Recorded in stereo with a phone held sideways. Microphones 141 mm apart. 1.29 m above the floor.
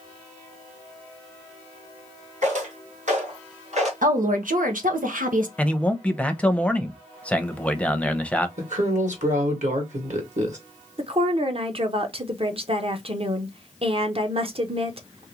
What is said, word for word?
Oh, Lord George, that was the happiest... And he won't be back till morning, sang the boy down there in the shop. The colonel's brow darkened at this. The coroner and I drove out to the bridge that afternoon, and I must admit,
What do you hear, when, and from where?
2.4 s footsteps: 55° right (ahead or behind), 3 m; by 3.9 s 50° right (ahead or behind), 2.0 m
4.0 s a woman speaking: 70° right (ahead or behind), 1.2 m
5.6 s a man speaking: 10° left (ahead or behind), 0.7 m
8.6 s a woman speaking: 55° right (ahead or behind), 2 m
11.0 s a woman speaking: 40° right (ahead or behind), 0.9 m